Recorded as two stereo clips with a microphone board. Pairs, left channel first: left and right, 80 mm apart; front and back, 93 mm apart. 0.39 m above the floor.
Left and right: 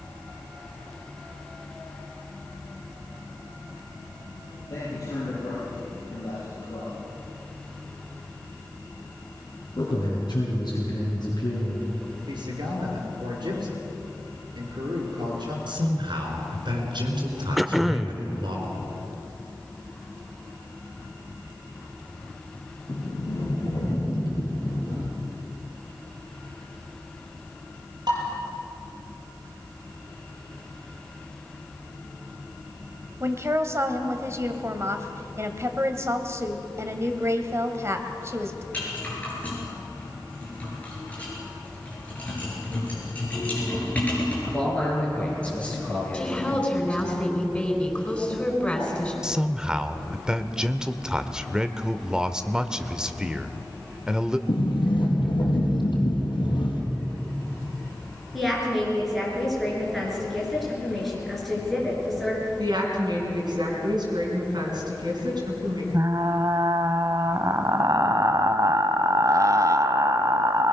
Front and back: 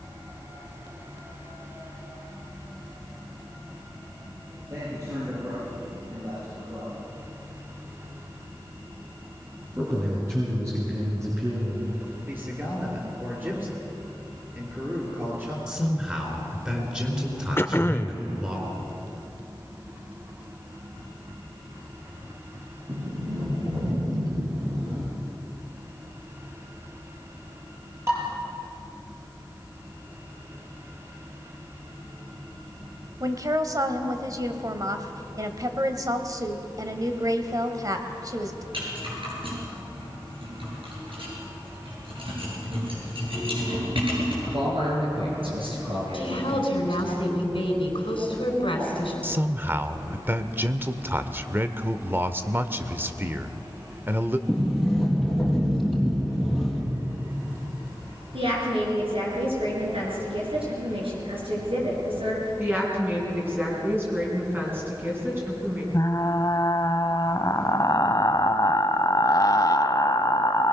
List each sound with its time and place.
4.7 s a man speaking: 130° left, 9.5 m
9.8 s a man speaking: 120° left, 4.5 m
12.2 s a man speaking: 110° right, 6 m
15.7 s a man speaking: 100° right, 4.5 m
17.6 s throat clearing: 5° right, 0.6 m
22.9 s a sliding door: 135° left, 6 m
28.1 s dishes clattering: 120° right, 6.5 m
33.2 s a woman speaking: 140° right, 1.6 m
38.7 s a rattle: 160° left, 7 m
44.4 s a man speaking: 165° left, 7 m
46.1 s a woman speaking: 15° left, 4 m
49.2 s a man speaking: 155° right, 0.8 m
54.5 s a sliding door: 95° left, 3.5 m
58.3 s a woman speaking: straight behind, 7 m
62.6 s a woman speaking: 115° right, 4.5 m
65.9 s frying: 45° right, 0.8 m